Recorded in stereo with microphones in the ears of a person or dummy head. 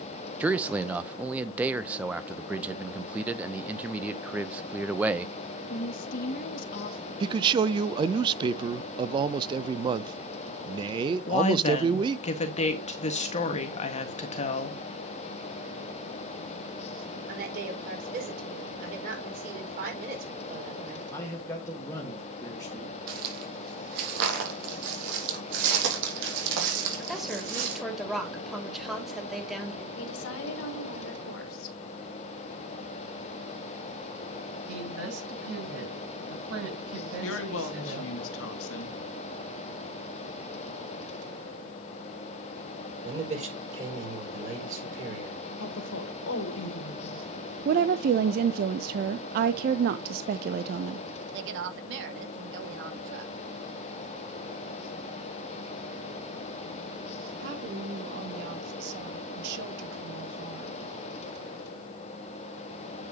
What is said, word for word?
Curiously enough, only a day or so after the bridge had been completed and the intermediate cribs cleared away, When the steamer was off, he could show you a newspaper of almost every month, nay, Why almost every then week. give a date to this story I have to tell? On that day of Clark's visit to me, I had not been seated five minutes before that night. I have got the run of Bridge Street. The professor moved toward the rock upon which Hans had laid down his. We decided on the winter course. Being thus dependent, the planet can best You're be well set up. Miss Thompson. Then the bishop came in with the lady superior. Up before all evil. Whatever feelings influenced her, I cared not to speculate on them. They get off at Meredith and go in on the truck. Happily we were on the opposite side and sheltered from all harm.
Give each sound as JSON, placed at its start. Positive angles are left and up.
{"t": 0.4, "sound": "a man speaking", "side_deg": -10, "distance_m": 0.6}
{"t": 5.7, "sound": "a woman speaking", "side_deg": 50, "distance_m": 0.8}
{"t": 7.2, "sound": "a man speaking", "side_deg": -25, "distance_m": 0.5}
{"t": 11.3, "sound": "a woman speaking", "side_deg": 40, "distance_m": 1.5}
{"t": 17.3, "sound": "a woman speaking", "side_deg": -50, "distance_m": 4.5}
{"t": 21.1, "sound": "a man speaking", "side_deg": 20, "distance_m": 1.5}
{"t": 23.1, "sound": "footsteps", "side_deg": -55, "distance_m": 3.5}
{"t": 27.0, "sound": "a woman speaking", "side_deg": 0, "distance_m": 2.5}
{"t": 29.9, "sound": "a woman speaking", "side_deg": 80, "distance_m": 3.0}
{"t": 34.7, "sound": "a woman speaking", "side_deg": -85, "distance_m": 6.5}
{"t": 37.2, "sound": "a woman speaking", "side_deg": 75, "distance_m": 2.0}
{"t": 43.0, "sound": "a man speaking", "side_deg": -40, "distance_m": 5.5}
{"t": 45.6, "sound": "a woman speaking", "side_deg": 75, "distance_m": 2.5}
{"t": 47.6, "sound": "a woman speaking", "side_deg": -55, "distance_m": 0.5}
{"t": 51.3, "sound": "a woman speaking", "side_deg": -70, "distance_m": 2.0}
{"t": 57.4, "sound": "a woman speaking", "side_deg": -60, "distance_m": 2.5}